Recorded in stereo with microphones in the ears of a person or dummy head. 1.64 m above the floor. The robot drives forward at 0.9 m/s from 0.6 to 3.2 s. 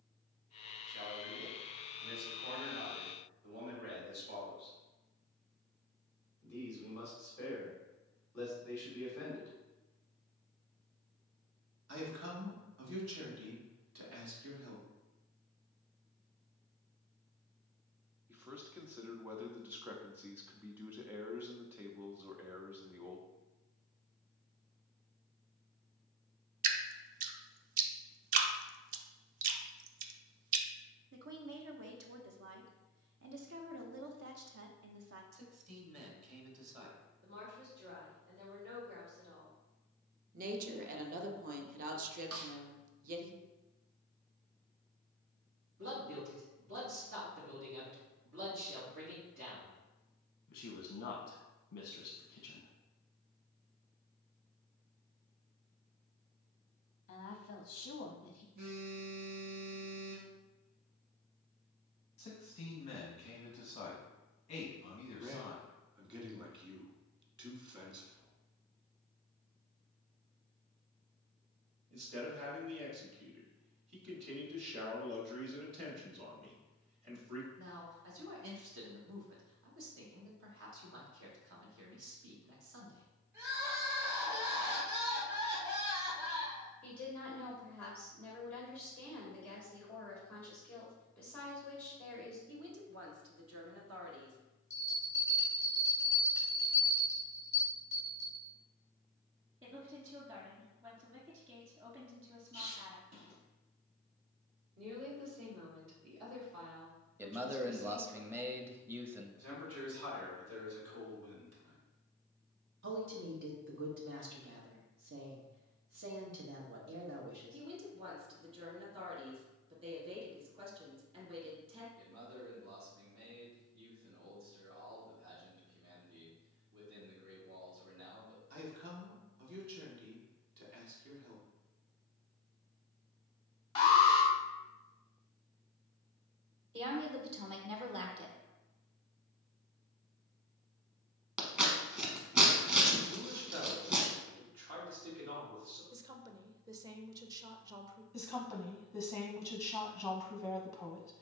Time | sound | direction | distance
0.9 | a man speaking | 75° right (ahead or behind) | 2 m
6.4 | a man speaking | 20° left (ahead or behind) | 2 m
11.9 | a man speaking | 65° right (ahead or behind) | 1.4 m
18.3 | a man speaking | 20° right (ahead or behind) | 0.7 m
26.6 | dripping | 50° right (ahead or behind) | 0.6 m
31.1 | a woman speaking | 60° right (ahead or behind) | 0.7 m
35.3 | a man speaking | 45° right (ahead or behind) | 1.5 m
37.2 | a woman speaking | 65° right (ahead or behind) | 1.9 m
40.3 | a woman speaking | 55° right (ahead or behind) | 0.7 m
42.3 | a snare drum | 75° right (ahead or behind) | 0.6 m
45.8 | a man speaking | 75° right (ahead or behind) | 1.7 m
50.5 | a man speaking | 50° left (ahead or behind) | 0.6 m
57.1 | a woman speaking | 60° left (ahead or behind) | 0.8 m
58.5 | a phone buzzing | 55° right (ahead or behind) | 0.7 m
62.2 | a man speaking | 45° left (ahead or behind) | 1.2 m
65.2 | a man speaking | 30° right (ahead or behind) | 1.6 m
71.9 | a man speaking | 45° right (ahead or behind) | 1.6 m
77.6 | a man speaking | 65° right (ahead or behind) | 1.2 m
83.3 | crying | 20° right (ahead or behind) | 2 m
86.8 | a woman speaking | 15° left (ahead or behind) | 1.9 m
92.5 | a woman speaking | 70° right (ahead or behind) | 1.1 m
94.7 | a bell | 25° left (ahead or behind) | 1.0 m
99.6 | a woman speaking | 25° right (ahead or behind) | 1.8 m
102.5 | a squeak | 50° right (ahead or behind) | 1.2 m
104.8 | a woman speaking | 70° right (ahead or behind) | 1.7 m
107.2 | a man speaking | 15° right (ahead or behind) | 0.6 m
109.3 | a man speaking | 90° right | 2 m
112.8 | a man speaking | 60° right (ahead or behind) | 1.0 m
117.5 | a woman speaking | 35° right (ahead or behind) | 1.3 m
122.0 | a man speaking | 80° right | 1.4 m
128.5 | a man speaking | 60° right (ahead or behind) | 1.0 m
133.8 | an alarm | 35° left (ahead or behind) | 0.9 m
136.7 | a woman speaking | 35° right (ahead or behind) | 0.8 m
141.4 | scissors | 15° right (ahead or behind) | 0.9 m
143.1 | a man speaking | 70° right (ahead or behind) | 1.2 m
145.9 | a woman speaking | 25° right (ahead or behind) | 0.5 m
148.1 | a woman speaking | 5° left (ahead or behind) | 0.6 m